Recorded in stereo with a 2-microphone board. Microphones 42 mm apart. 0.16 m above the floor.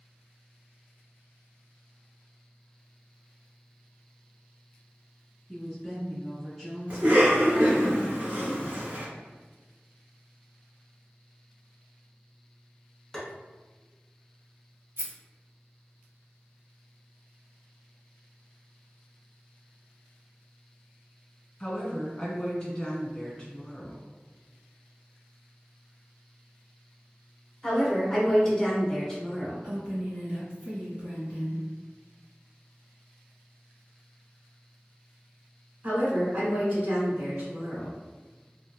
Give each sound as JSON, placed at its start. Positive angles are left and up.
{"t": 5.5, "sound": "a woman speaking", "side_deg": 5, "distance_m": 1.6}
{"t": 6.9, "sound": "a cough", "side_deg": -30, "distance_m": 1.3}
{"t": 13.1, "sound": "tapping", "side_deg": 10, "distance_m": 0.6}
{"t": 15.0, "sound": "a rattle", "side_deg": -60, "distance_m": 1.4}
{"t": 21.6, "sound": "a woman speaking", "side_deg": 20, "distance_m": 1.5}
{"t": 27.6, "sound": "a woman speaking", "side_deg": 15, "distance_m": 1.1}
{"t": 29.6, "sound": "a woman speaking", "side_deg": -20, "distance_m": 1.3}
{"t": 35.8, "sound": "a woman speaking", "side_deg": -35, "distance_m": 1.4}